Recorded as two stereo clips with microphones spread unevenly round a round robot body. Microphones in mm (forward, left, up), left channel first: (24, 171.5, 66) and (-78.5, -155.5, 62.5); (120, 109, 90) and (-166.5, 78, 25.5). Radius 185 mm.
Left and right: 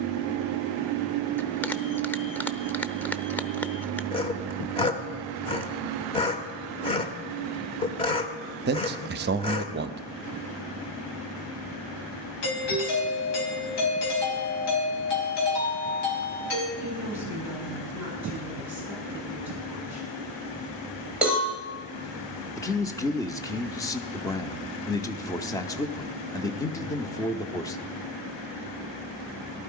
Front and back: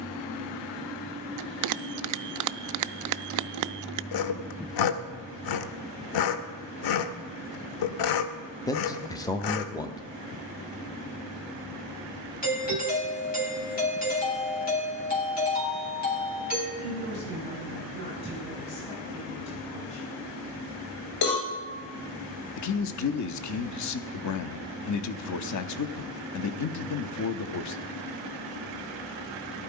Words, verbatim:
Thence I saw him at once. The king's gillies came to seek the bran, and he took four sacks with him, and they emptied them before the horsemen.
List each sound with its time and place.
1.4 s a bell: 160° left, 0.5 m
4.1 s sawing: 5° right, 0.8 m
8.7 s a man speaking: 80° right, 0.7 m
12.4 s a doorbell: 70° left, 5 m
16.8 s a woman speaking: 25° right, 6 m
21.2 s a cowbell: 20° right, 4.5 m
22.6 s a man speaking: 5° right, 0.8 m